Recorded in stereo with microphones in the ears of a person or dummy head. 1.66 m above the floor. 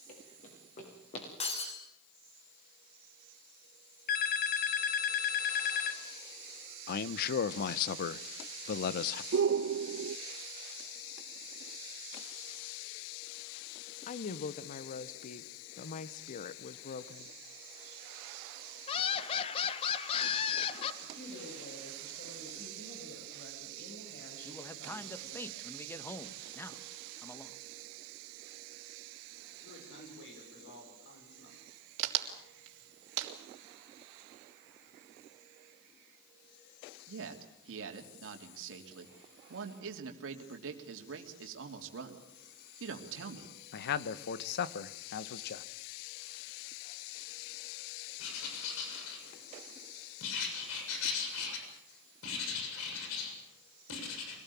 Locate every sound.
0.1 s running footsteps: 45° left (ahead or behind), 8 m; by 1.3 s 40° left (ahead or behind), 7 m
1.4 s breaking glass: 30° left (ahead or behind), 5 m
4.1 s a phone ringing: 45° left (ahead or behind), 1.6 m
6.9 s a man speaking: 50° left (ahead or behind), 0.9 m
9.3 s a shout: 65° right (ahead or behind), 0.7 m
14.1 s a woman speaking: 40° left (ahead or behind), 1.0 m
18.9 s laughter: 35° left (ahead or behind), 1.7 m
21.0 s a woman speaking: 60° left (ahead or behind), 7 m
24.4 s a man speaking: 10° left (ahead or behind), 1.7 m
29.6 s a man speaking: 65° left (ahead or behind), 7 m
32.0 s a crack: 65° right (ahead or behind), 3.5 m
37.1 s a man speaking: 70° right (ahead or behind), 3 m
43.7 s a man speaking: 55° left (ahead or behind), 1.4 m
48.2 s writing: 85° left, 7 m